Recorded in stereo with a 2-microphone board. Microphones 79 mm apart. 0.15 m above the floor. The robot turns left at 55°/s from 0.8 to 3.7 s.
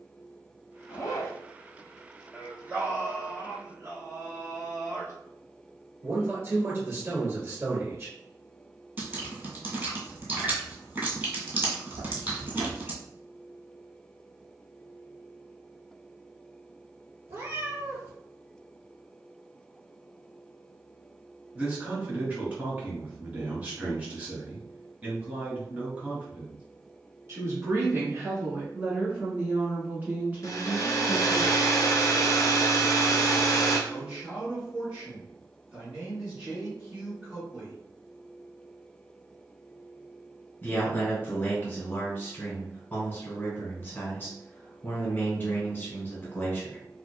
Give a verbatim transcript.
One thought too much of the stones of the Stone Age. This confidential talking with Madame, strange to say, implied no confidence. She was breathing heavily. Letter from the Honorable King James. O child of fortune, thy name is J Q Copley. The outlet of the lake is a large stream, almost a river in size, one of the main draining streams of the glacier.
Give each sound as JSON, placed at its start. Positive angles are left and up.
{"t": 0.9, "sound": "a zipper", "side_deg": 65, "distance_m": 1.3}
{"t": 2.3, "sound": "singing", "azimuth_deg": -15, "distance_m": 1.2}
{"t": 6.0, "sound": "a man speaking", "side_deg": -40, "distance_m": 1.3}
{"t": 9.0, "sound": "dripping", "side_deg": -30, "distance_m": 0.9}
{"t": 17.3, "sound": "a cat meowing", "side_deg": -35, "distance_m": 1.2}
{"t": 21.6, "sound": "a man speaking", "side_deg": -25, "distance_m": 1.5}
{"t": 27.3, "sound": "a woman speaking", "side_deg": -40, "distance_m": 1.3}
{"t": 28.7, "sound": "a woman speaking", "side_deg": -25, "distance_m": 1.3}
{"t": 30.4, "sound": "a hair dryer", "side_deg": 50, "distance_m": 0.8}
{"t": 33.9, "sound": "a man speaking", "side_deg": -20, "distance_m": 1.6}
{"t": 40.6, "sound": "a man speaking", "side_deg": 25, "distance_m": 1.4}